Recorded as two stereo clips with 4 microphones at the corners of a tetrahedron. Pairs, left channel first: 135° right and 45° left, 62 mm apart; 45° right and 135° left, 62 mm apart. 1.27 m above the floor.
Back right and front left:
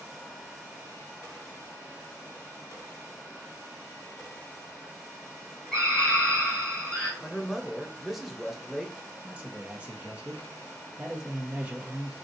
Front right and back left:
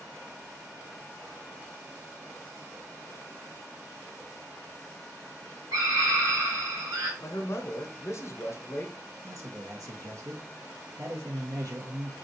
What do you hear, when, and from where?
5.7 s a scream: 140° left, 0.8 m
7.2 s a man speaking: 45° right, 0.7 m
9.2 s a man speaking: 115° left, 0.9 m